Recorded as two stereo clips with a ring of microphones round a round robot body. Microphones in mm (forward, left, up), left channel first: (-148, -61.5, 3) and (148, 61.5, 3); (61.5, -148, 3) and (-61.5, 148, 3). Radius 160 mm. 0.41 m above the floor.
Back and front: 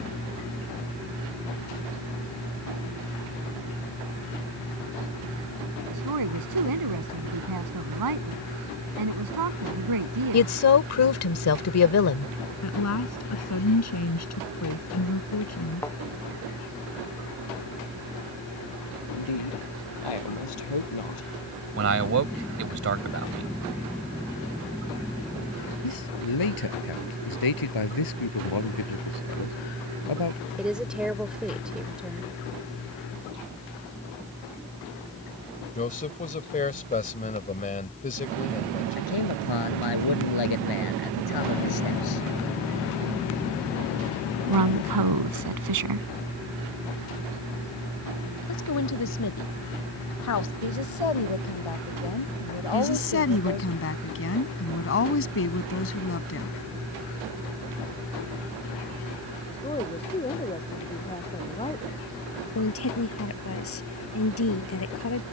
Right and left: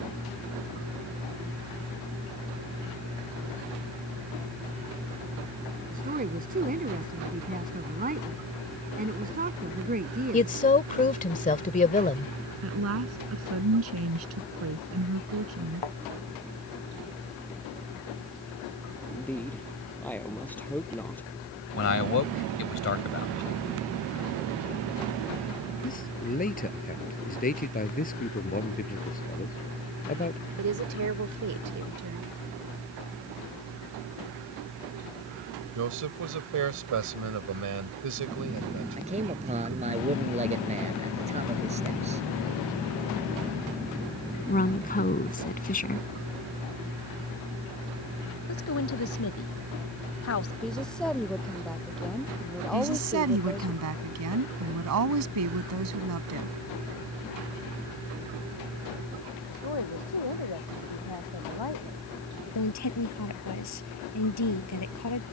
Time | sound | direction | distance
5.9 | a woman speaking | 50° left | ?
10.3 | a woman speaking | 130° right | ?
12.6 | a woman speaking | 160° left | ?
15.8 | a thud | 75° right | ?
19.1 | a man speaking | 155° right | ?
21.8 | a man speaking | 20° right | ?
25.8 | a man speaking | 135° right | ?
30.6 | a woman speaking | 110° left | ?
35.8 | a man speaking | 140° left | ?
39.0 | a man speaking | 175° right | ?
44.5 | a woman speaking | 5° right | ?
48.5 | a woman speaking | 115° right | ?
50.6 | a woman speaking | 155° right | ?
52.7 | a woman speaking | 150° left | ?
59.5 | a woman speaking | 85° right | ?
62.5 | a woman speaking | 110° right | ?